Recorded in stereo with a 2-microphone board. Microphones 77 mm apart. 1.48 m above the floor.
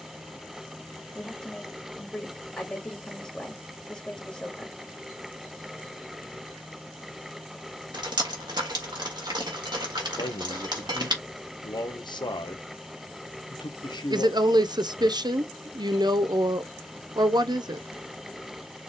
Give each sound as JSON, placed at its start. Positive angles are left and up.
{"t": 1.1, "sound": "a woman speaking", "side_deg": 15, "distance_m": 2.0}
{"t": 7.9, "sound": "dripping", "side_deg": -70, "distance_m": 1.7}
{"t": 10.2, "sound": "a man speaking", "side_deg": 75, "distance_m": 1.0}
{"t": 14.1, "sound": "a woman speaking", "side_deg": -70, "distance_m": 0.6}